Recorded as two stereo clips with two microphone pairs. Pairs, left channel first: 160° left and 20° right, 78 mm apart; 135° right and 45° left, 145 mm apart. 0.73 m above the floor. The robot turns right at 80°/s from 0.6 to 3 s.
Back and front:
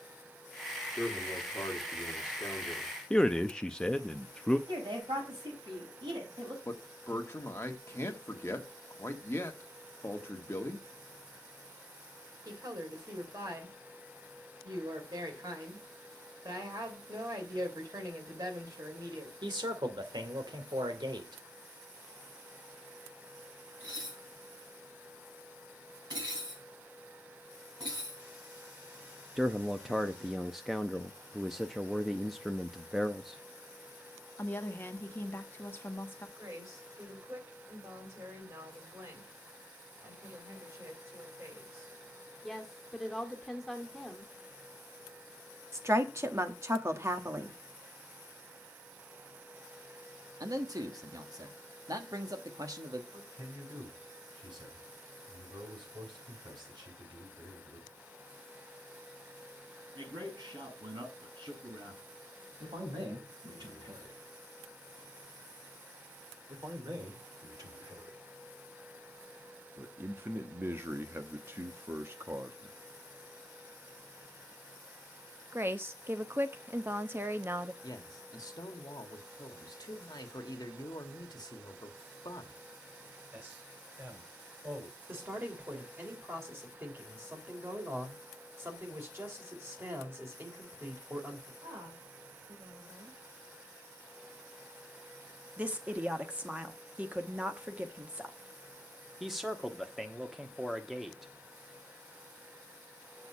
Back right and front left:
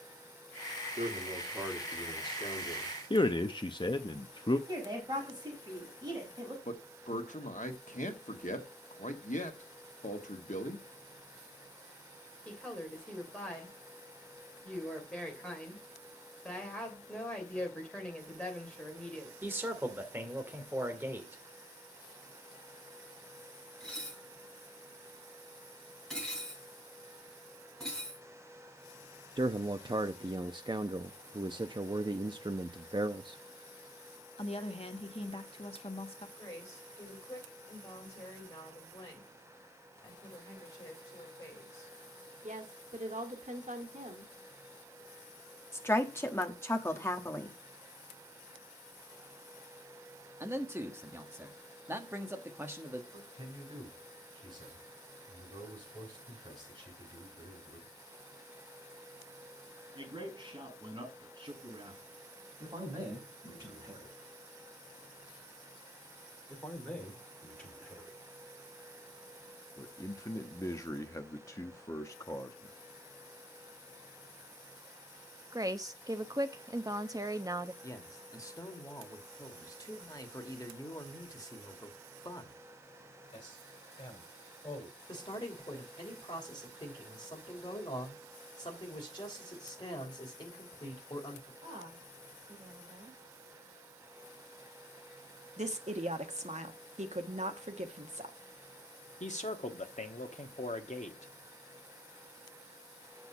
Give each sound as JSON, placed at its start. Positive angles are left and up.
{"t": 0.9, "sound": "a man speaking", "azimuth_deg": 70, "distance_m": 1.9}
{"t": 3.1, "sound": "a man speaking", "azimuth_deg": -130, "distance_m": 0.5}
{"t": 4.7, "sound": "a woman speaking", "azimuth_deg": -15, "distance_m": 6.0}
{"t": 6.7, "sound": "a man speaking", "azimuth_deg": -145, "distance_m": 1.5}
{"t": 12.4, "sound": "a woman speaking", "azimuth_deg": -50, "distance_m": 3.0}
{"t": 19.4, "sound": "a man speaking", "azimuth_deg": -25, "distance_m": 1.9}
{"t": 23.8, "sound": "dishes clattering", "azimuth_deg": -45, "distance_m": 4.5}
{"t": 29.4, "sound": "a man speaking", "azimuth_deg": 70, "distance_m": 0.5}
{"t": 34.4, "sound": "a woman speaking", "azimuth_deg": -155, "distance_m": 1.3}
{"t": 36.4, "sound": "a woman speaking", "azimuth_deg": -65, "distance_m": 4.0}
{"t": 42.4, "sound": "a woman speaking", "azimuth_deg": 75, "distance_m": 1.6}
{"t": 45.7, "sound": "a woman speaking", "azimuth_deg": -60, "distance_m": 1.2}
{"t": 50.4, "sound": "a man speaking", "azimuth_deg": -20, "distance_m": 1.3}
{"t": 53.1, "sound": "a man speaking", "azimuth_deg": -10, "distance_m": 6.0}
{"t": 60.0, "sound": "a man speaking", "azimuth_deg": -10, "distance_m": 6.0}
{"t": 62.6, "sound": "a man speaking", "azimuth_deg": -10, "distance_m": 5.5}
{"t": 66.5, "sound": "a man speaking", "azimuth_deg": -50, "distance_m": 2.5}
{"t": 69.8, "sound": "a man speaking", "azimuth_deg": -70, "distance_m": 0.9}
{"t": 75.5, "sound": "a woman speaking", "azimuth_deg": 10, "distance_m": 0.6}
{"t": 77.8, "sound": "a man speaking", "azimuth_deg": 165, "distance_m": 1.5}
{"t": 83.3, "sound": "a man speaking", "azimuth_deg": -75, "distance_m": 3.0}
{"t": 85.1, "sound": "a man speaking", "azimuth_deg": -75, "distance_m": 3.0}
{"t": 91.6, "sound": "a woman speaking", "azimuth_deg": -15, "distance_m": 3.5}
{"t": 95.6, "sound": "a woman speaking", "azimuth_deg": 50, "distance_m": 1.2}
{"t": 99.2, "sound": "a man speaking", "azimuth_deg": -105, "distance_m": 1.3}